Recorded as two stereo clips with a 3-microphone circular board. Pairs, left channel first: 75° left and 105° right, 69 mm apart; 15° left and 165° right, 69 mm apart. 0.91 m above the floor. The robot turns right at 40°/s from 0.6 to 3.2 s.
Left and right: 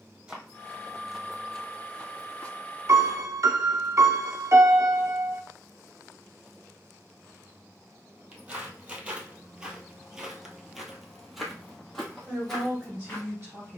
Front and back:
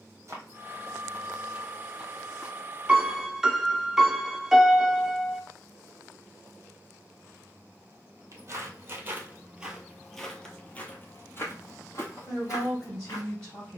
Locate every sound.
0.3 s running footsteps: 175° right, 1.3 m; by 2.5 s 135° left, 1.2 m
2.9 s a piano: 100° right, 0.6 m; by 5.4 s 85° right, 0.6 m
8.3 s footsteps: 165° right, 1.2 m; by 13.2 s 5° right, 1.9 m
12.2 s a woman speaking: 40° right, 2.5 m